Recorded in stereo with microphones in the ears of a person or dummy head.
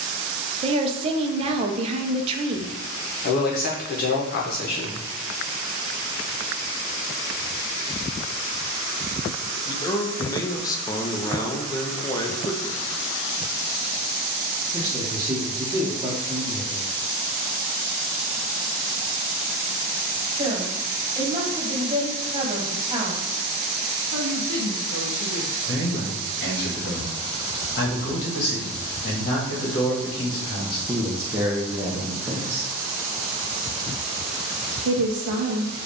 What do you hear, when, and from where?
0.6 s a woman speaking: 30° right (ahead or behind), 0.5 m
3.2 s a man speaking: 50° left (ahead or behind), 0.7 m
9.7 s a man speaking: 20° left (ahead or behind), 0.6 m
14.7 s a man speaking: 15° right (ahead or behind), 0.8 m
20.4 s a woman speaking: 20° right (ahead or behind), 1.2 m
24.1 s a woman speaking: 70° right (ahead or behind), 0.7 m
25.7 s a man speaking: 55° left (ahead or behind), 1.5 m
30.9 s a man speaking: 15° right (ahead or behind), 0.6 m
34.9 s a woman speaking: 65° right (ahead or behind), 0.6 m